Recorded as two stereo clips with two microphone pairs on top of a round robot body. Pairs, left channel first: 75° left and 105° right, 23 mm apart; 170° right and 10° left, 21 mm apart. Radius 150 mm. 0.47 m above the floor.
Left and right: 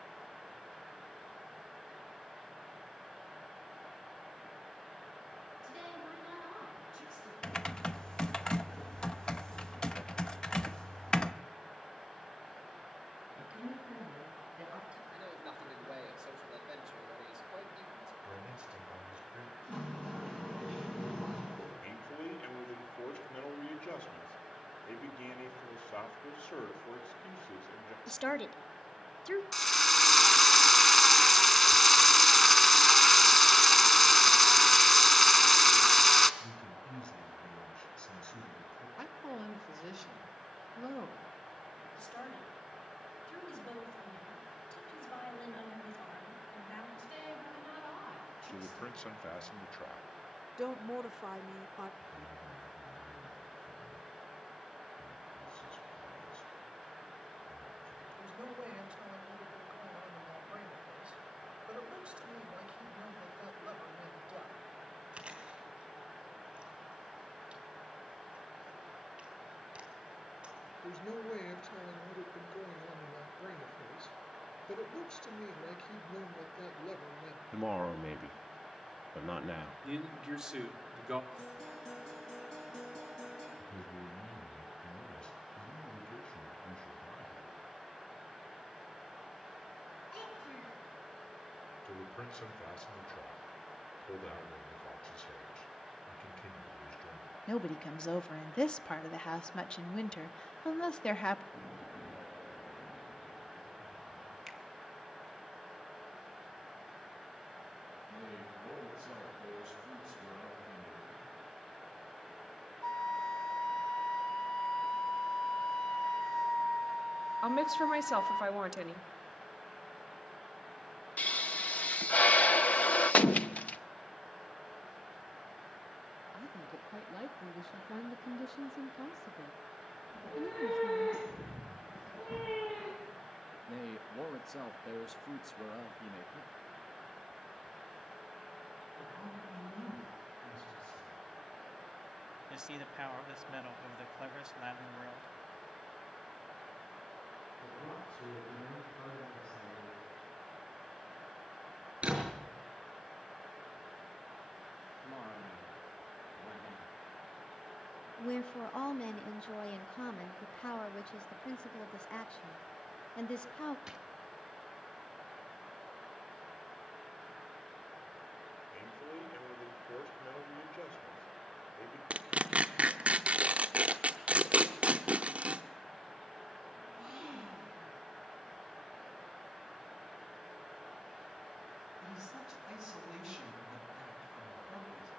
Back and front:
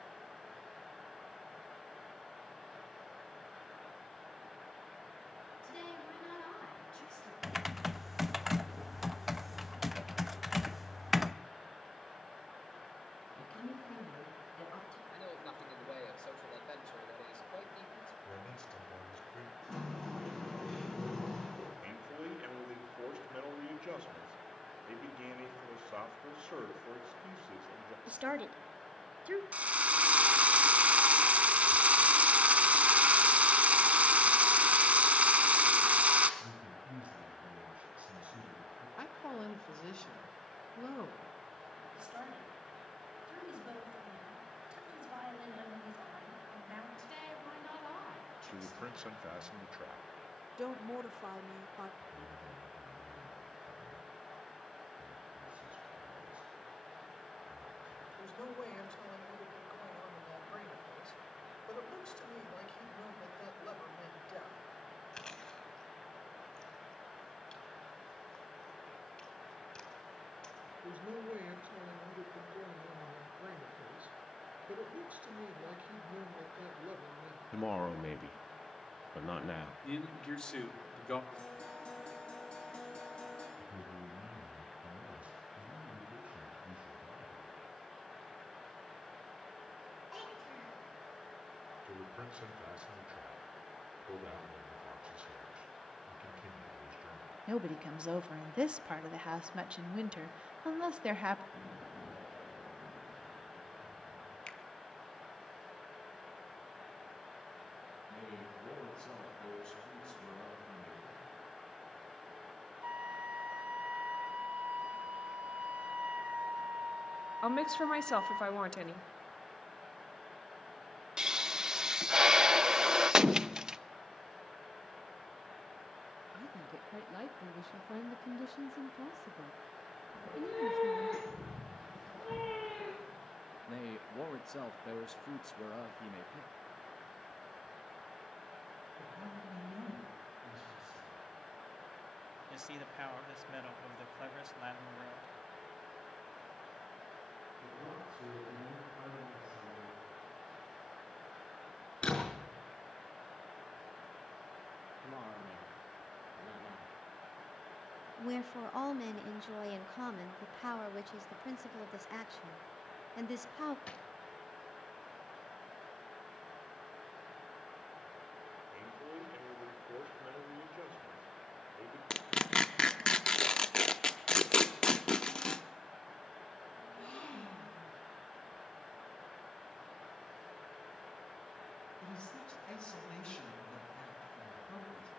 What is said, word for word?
Today we're not on Tuesday. Eco-friendly and optimal. I know nothing in the way of social adventure that is quite neat. Greenwich Technology Group. Painfully and with enforced mental readjustments, they began a philosophical search for excuses and ju- He started. Through. We could easily arrange some suitable trip. I call in a physician. Hello. He started. Threw his bow from him, tucked his violin under his arm, and bowed. Today we're not on. So the prince unfastened the trap. Don't mortify me, but we have not arrived yet. The passage paused. Not. There's no way I'm telling what had been going on in that brain of his, but it looks to me like he'd known that that lever meant death. There's no way of telling what had been going on in that brain of his, but it looks to me like he'd known that that lever meant. Tomorrow, maybe, but not now. In your suit, the go- With your name and list, is there any indication we should fly here? April. So the prince unfastened the trap, pulled out one of the fox's hairs, and continued his journey. Nobody comes over in this part of the house much in winter, unless they're happy. They both thought their streets were upended. I'll mix for myself if I want any. I think it quite likely we shall find the conditions impossible. Nay, war itself bears fruits whereof he may pick. But how will we know what is to see? To see the power of this metal over the cleverest lad in the world. The rocks are again parting asunder. Come on, gentlemen. Wherefore all men enjoy in common the power which is the principle of this action, and this power. Painfully and with enforced mental readjustments, they began. It is such isolation of an act from the purpose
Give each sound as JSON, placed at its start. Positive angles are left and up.
{"t": 5.6, "sound": "a woman speaking", "azimuth_deg": 155, "distance_m": 9.5}
{"t": 7.4, "sound": "typing on a keyboard", "azimuth_deg": 120, "distance_m": 0.9}
{"t": 13.4, "sound": "a woman speaking", "azimuth_deg": -140, "distance_m": 6.5}
{"t": 15.1, "sound": "a man speaking", "azimuth_deg": -175, "distance_m": 3.0}
{"t": 18.2, "sound": "a man speaking", "azimuth_deg": -150, "distance_m": 3.5}
{"t": 19.6, "sound": "a sliding door", "azimuth_deg": 125, "distance_m": 6.5}
{"t": 21.8, "sound": "a man speaking", "azimuth_deg": 70, "distance_m": 2.5}
{"t": 28.1, "sound": "a woman speaking", "azimuth_deg": 10, "distance_m": 1.1}
{"t": 29.5, "sound": "a drill", "azimuth_deg": 0, "distance_m": 1.2}
{"t": 36.4, "sound": "a man speaking", "azimuth_deg": 35, "distance_m": 4.5}
{"t": 39.0, "sound": "a woman speaking", "azimuth_deg": 170, "distance_m": 1.7}
{"t": 42.0, "sound": "a woman speaking", "azimuth_deg": 60, "distance_m": 4.5}
{"t": 47.0, "sound": "a woman speaking", "azimuth_deg": 135, "distance_m": 5.0}
{"t": 48.5, "sound": "a man speaking", "azimuth_deg": 65, "distance_m": 1.0}
{"t": 50.6, "sound": "a woman speaking", "azimuth_deg": -70, "distance_m": 0.8}
{"t": 52.0, "sound": "a man speaking", "azimuth_deg": 50, "distance_m": 7.0}
{"t": 58.2, "sound": "a woman speaking", "azimuth_deg": -145, "distance_m": 3.0}
{"t": 65.1, "sound": "chewing", "azimuth_deg": -140, "distance_m": 3.0}
{"t": 70.8, "sound": "a woman speaking", "azimuth_deg": 25, "distance_m": 2.5}
{"t": 77.5, "sound": "a man speaking", "azimuth_deg": -170, "distance_m": 0.9}
{"t": 79.8, "sound": "a man speaking", "azimuth_deg": -165, "distance_m": 2.0}
{"t": 81.3, "sound": "a guitar", "azimuth_deg": 150, "distance_m": 6.0}
{"t": 83.6, "sound": "a man speaking", "azimuth_deg": 40, "distance_m": 5.5}
{"t": 90.1, "sound": "a child speaking", "azimuth_deg": 105, "distance_m": 6.0}
{"t": 91.8, "sound": "a man speaking", "azimuth_deg": 60, "distance_m": 3.0}
{"t": 97.5, "sound": "a woman speaking", "azimuth_deg": 50, "distance_m": 0.8}
{"t": 101.5, "sound": "an explosion", "azimuth_deg": 95, "distance_m": 6.0}
{"t": 104.5, "sound": "a finger snap", "azimuth_deg": 165, "distance_m": 1.8}
{"t": 108.1, "sound": "a man speaking", "azimuth_deg": 150, "distance_m": 8.0}
{"t": 112.8, "sound": "a flute", "azimuth_deg": 35, "distance_m": 1.4}
{"t": 117.4, "sound": "a woman speaking", "azimuth_deg": -170, "distance_m": 1.2}
{"t": 121.2, "sound": "a pop", "azimuth_deg": 80, "distance_m": 0.6}
{"t": 126.3, "sound": "a woman speaking", "azimuth_deg": 160, "distance_m": 1.0}
{"t": 130.1, "sound": "a cat meowing", "azimuth_deg": 120, "distance_m": 9.5}
{"t": 133.7, "sound": "a man speaking", "azimuth_deg": 160, "distance_m": 0.8}
{"t": 139.0, "sound": "a man speaking", "azimuth_deg": 90, "distance_m": 4.5}
{"t": 142.5, "sound": "a man speaking", "azimuth_deg": -70, "distance_m": 1.1}
{"t": 147.6, "sound": "a man speaking", "azimuth_deg": 65, "distance_m": 5.0}
{"t": 152.0, "sound": "a door slam", "azimuth_deg": -135, "distance_m": 5.5}
{"t": 155.0, "sound": "a man speaking", "azimuth_deg": 130, "distance_m": 1.6}
{"t": 158.2, "sound": "a woman speaking", "azimuth_deg": 115, "distance_m": 0.9}
{"t": 163.9, "sound": "a drawer", "azimuth_deg": -165, "distance_m": 1.2}
{"t": 168.7, "sound": "a man speaking", "azimuth_deg": 45, "distance_m": 2.5}
{"t": 172.1, "sound": "tearing paper", "azimuth_deg": -130, "distance_m": 0.8}
{"t": 176.8, "sound": "a gasp", "azimuth_deg": 175, "distance_m": 3.0}
{"t": 182.0, "sound": "a man speaking", "azimuth_deg": 170, "distance_m": 5.5}